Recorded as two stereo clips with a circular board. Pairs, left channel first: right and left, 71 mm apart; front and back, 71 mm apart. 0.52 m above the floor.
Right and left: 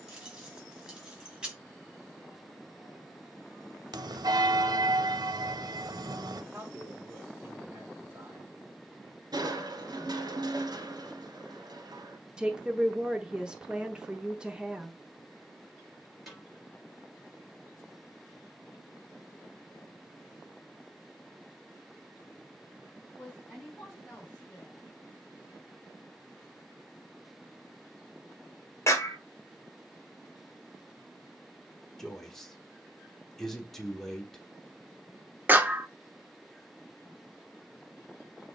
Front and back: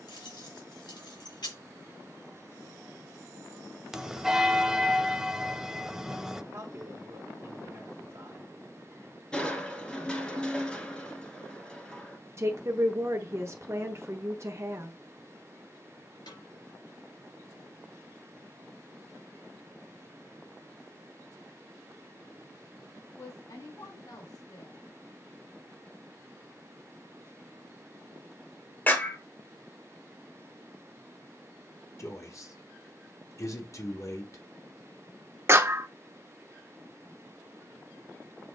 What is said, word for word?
Take the reward He has planned for you to have. Was anyone else there? Joyce, is it too late?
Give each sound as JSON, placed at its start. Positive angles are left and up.
{"t": 0.1, "sound": "keys jangling", "azimuth_deg": 10, "distance_m": 4.0}
{"t": 3.9, "sound": "a bell", "azimuth_deg": 100, "distance_m": 0.5}
{"t": 6.5, "sound": "a man speaking", "azimuth_deg": 130, "distance_m": 1.8}
{"t": 9.3, "sound": "crushing", "azimuth_deg": 75, "distance_m": 1.5}
{"t": 12.4, "sound": "a woman speaking", "azimuth_deg": 160, "distance_m": 0.9}
{"t": 16.3, "sound": "a snare drum", "azimuth_deg": 0, "distance_m": 3.5}
{"t": 23.1, "sound": "a woman speaking", "azimuth_deg": -20, "distance_m": 3.0}
{"t": 28.9, "sound": "a clap", "azimuth_deg": -55, "distance_m": 1.4}
{"t": 32.0, "sound": "a man speaking", "azimuth_deg": -10, "distance_m": 1.1}
{"t": 35.5, "sound": "a clap", "azimuth_deg": 140, "distance_m": 0.8}